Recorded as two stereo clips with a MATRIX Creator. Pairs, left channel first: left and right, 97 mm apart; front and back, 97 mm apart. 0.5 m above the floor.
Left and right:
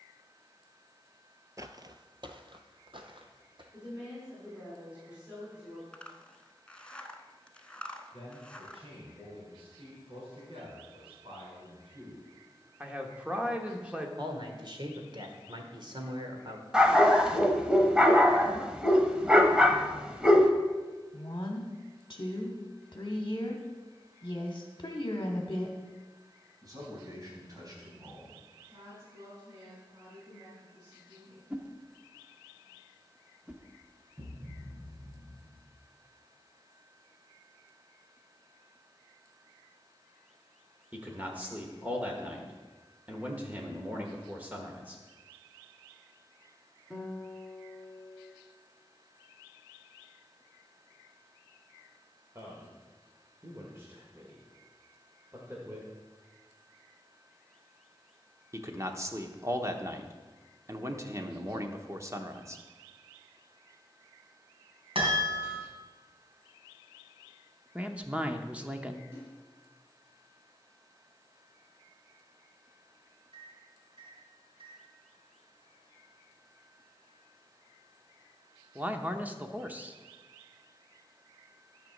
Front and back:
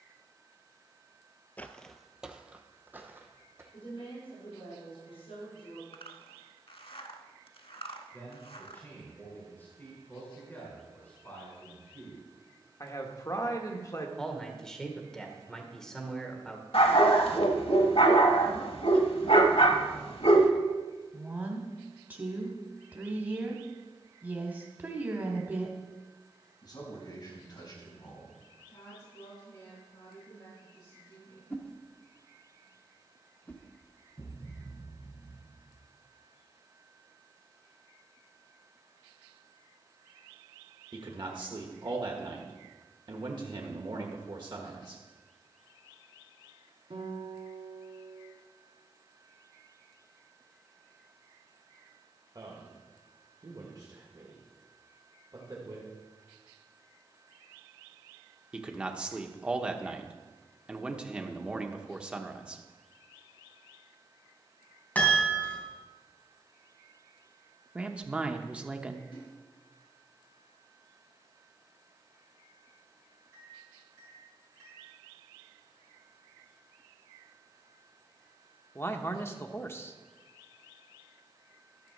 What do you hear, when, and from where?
1.6 s footsteps: 60° right, 0.6 m; by 3.6 s 115° right, 1.4 m
3.7 s a woman speaking: 15° right, 5.5 m
5.9 s a zipper: 10° left, 0.9 m
8.1 s a man speaking: 70° right, 4 m
12.8 s a man speaking: 20° right, 1.2 m
14.2 s a man speaking: 80° right, 1.6 m
16.7 s a dog barking: 10° right, 1.0 m
21.1 s a woman speaking: 120° left, 1.2 m
26.6 s a man speaking: 40° right, 4 m
28.7 s a woman speaking: 35° right, 4.5 m
31.5 s a whoosh: 35° right, 1.0 m
34.2 s a thud: 65° right, 2 m
40.9 s a man speaking: 160° right, 1.2 m
46.9 s a guitar: 175° right, 2.0 m
52.4 s a man speaking: 145° right, 1.8 m
58.5 s a man speaking: 110° right, 0.9 m
65.0 s a chime: 70° right, 3.5 m
67.8 s a man speaking: 130° right, 0.7 m
69.1 s a splash: 25° right, 3.5 m
73.3 s a microwave: 120° right, 4 m
78.8 s a man speaking: 35° right, 0.8 m